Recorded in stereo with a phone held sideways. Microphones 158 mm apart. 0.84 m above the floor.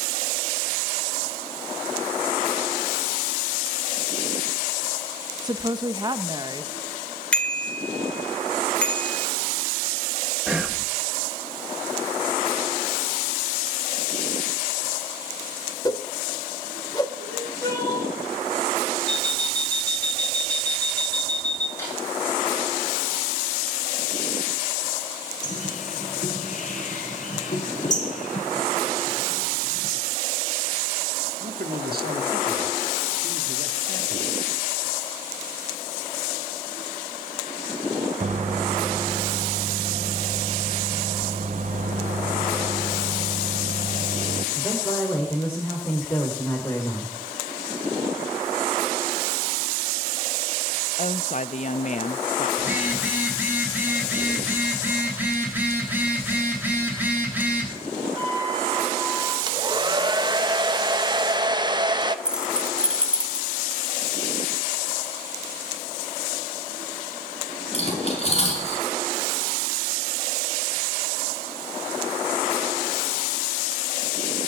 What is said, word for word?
Suppose we have married. Just lie awake and listen how things go tonight, Raymond. Oh, sighed the young man.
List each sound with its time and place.
5.4 s a woman speaking: 25° right (ahead or behind), 1.0 m
7.3 s a bicycle bell: 5° left (ahead or behind), 2 m
10.5 s whispering: 5° right (ahead or behind), 0.8 m
15.8 s a whoosh: 25° left (ahead or behind), 1.4 m
17.2 s crying: 20° left (ahead or behind), 7 m
19.1 s an alarm clock: 5° left (ahead or behind), 0.9 m
21.8 s a snare drum: 15° left (ahead or behind), 9.5 m
25.4 s a bird: 50° left (ahead or behind), 3.5 m
31.4 s a man speaking: 75° right (ahead or behind), 1.5 m
38.2 s a microwave: 50° right (ahead or behind), 0.6 m
44.5 s a man speaking: 15° left (ahead or behind), 3.5 m
51.0 s a woman speaking: 50° left (ahead or behind), 0.6 m
52.6 s a phone buzzing: 10° right (ahead or behind), 4.5 m
58.1 s a flute: 25° left (ahead or behind), 7.5 m
59.5 s a hair dryer: 30° right (ahead or behind), 1.0 m
62.2 s keys jangling: 5° right (ahead or behind), 1.0 m
67.7 s cutlery clinking: 40° left (ahead or behind), 7.5 m